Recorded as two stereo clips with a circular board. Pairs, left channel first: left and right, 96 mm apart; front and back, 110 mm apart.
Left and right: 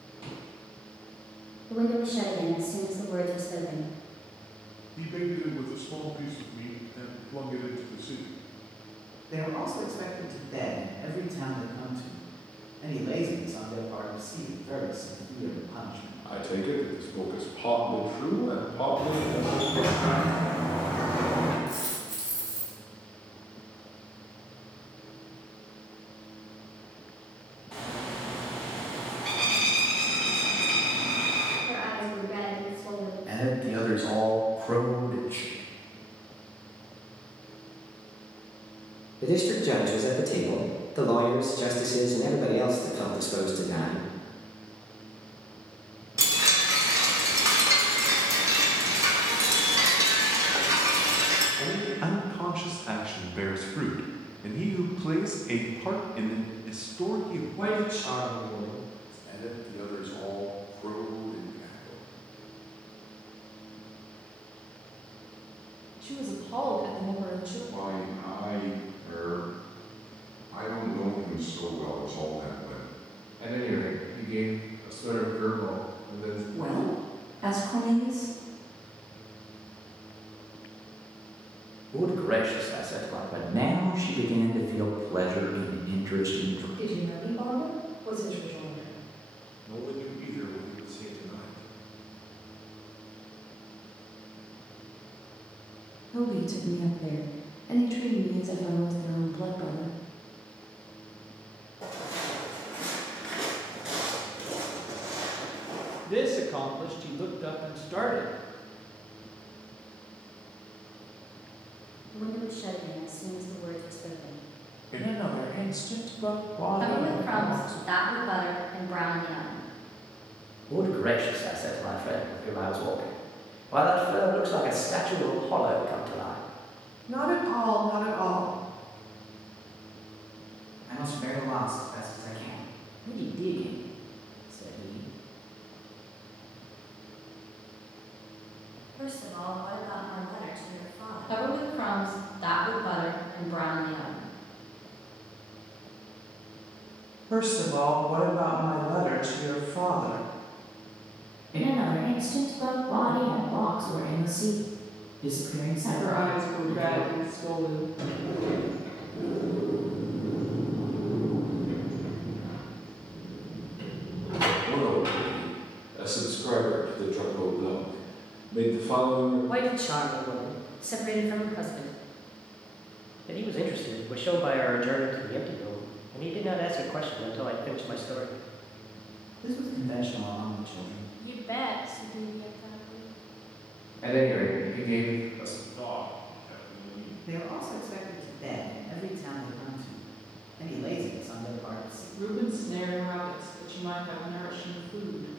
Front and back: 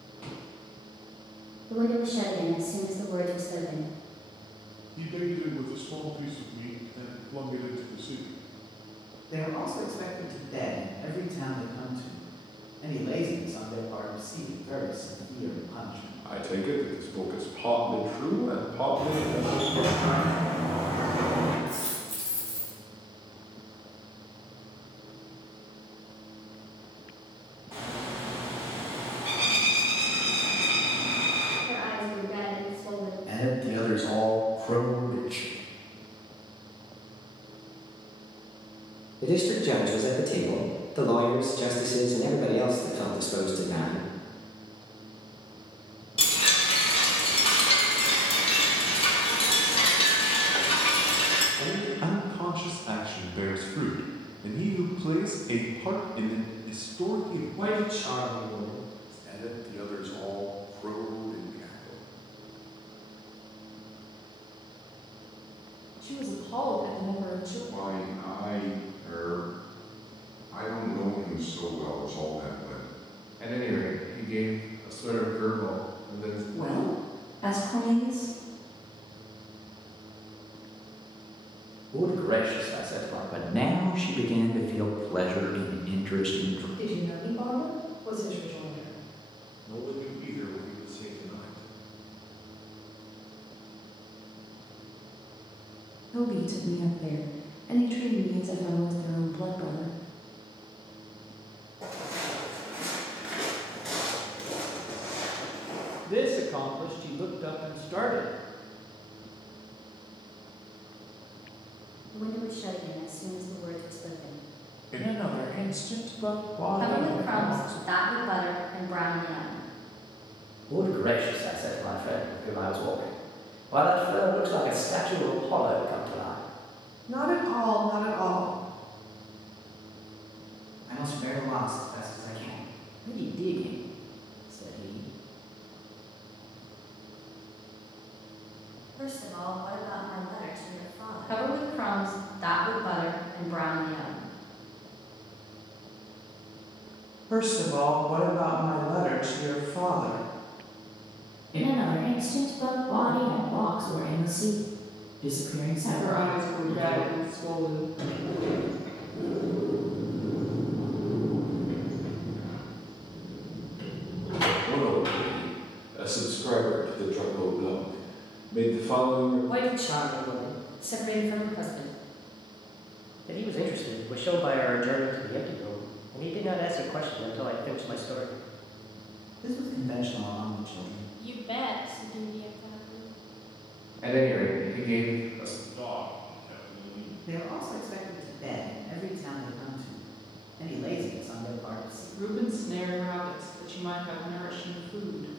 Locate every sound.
0.2 s a rattle: 80° right, 1.9 m
1.7 s a woman speaking: 175° left, 0.7 m
5.0 s a man speaking: 150° left, 0.5 m
9.3 s a man speaking: 40° right, 1.0 m
16.2 s a man speaking: 110° left, 0.6 m
19.0 s a sliding door: 165° left, 0.8 m
21.7 s a dropped coin: 175° right, 1.4 m
27.7 s a bird: 165° left, 0.9 m
31.7 s a woman speaking: 160° right, 1.3 m
33.3 s a man speaking: 15° right, 1.0 m
35.3 s whispering: 90° left, 0.6 m
39.2 s a man speaking: 45° left, 0.7 m
46.2 s a chime: 30° right, 0.5 m
51.6 s a man speaking: 165° right, 0.6 m
57.6 s a man speaking: 165° left, 1.6 m
59.2 s a man speaking: 95° left, 0.9 m
66.0 s a woman speaking: 20° right, 0.6 m
67.7 s a man speaking: 80° right, 1.8 m
73.4 s a man speaking: 90° right, 1.1 m
76.5 s a woman speaking: 45° right, 0.9 m
81.9 s a man speaking: 175° right, 0.8 m
83.3 s a man speaking: 80° right, 0.6 m
86.8 s a woman speaking: 55° right, 1.8 m
89.7 s a man speaking: straight ahead, 1.0 m
96.1 s a woman speaking: 55° left, 0.6 m
101.8 s footsteps: 130° left, 1.3 m; by 106.0 s 55° right, 1.5 m
106.1 s a man speaking: 165° right, 0.5 m
112.1 s a woman speaking: 50° left, 0.5 m
114.9 s a woman speaking: 50° left, 0.6 m
116.8 s a woman speaking: 145° right, 0.8 m
120.7 s a man speaking: 175° left, 0.9 m
127.1 s a woman speaking: 140° right, 0.6 m
130.9 s a man speaking: 150° right, 1.2 m
133.1 s a man speaking: 130° right, 0.7 m
139.0 s a woman speaking: 120° right, 1.1 m
141.3 s a woman speaking: 65° left, 0.9 m
147.3 s a woman speaking: 100° right, 0.6 m
151.5 s a woman speaking: 30° right, 1.3 m
156.0 s a woman speaking: 145° right, 1.0 m
158.0 s a sliding door: 45° right, 1.9 m
164.7 s a man speaking: 80° right, 1.5 m
169.5 s a man speaking: 15° left, 0.7 m
173.3 s a man speaking: 30° left, 0.6 m
179.4 s a man speaking: 115° right, 1.1 m
181.2 s a woman speaking: 30° left, 0.5 m
184.0 s a man speaking: 125° left, 1.0 m
185.6 s a man speaking: 140° left, 1.1 m
187.3 s a man speaking: 130° right, 0.7 m
192.2 s a woman speaking: 90° right, 1.1 m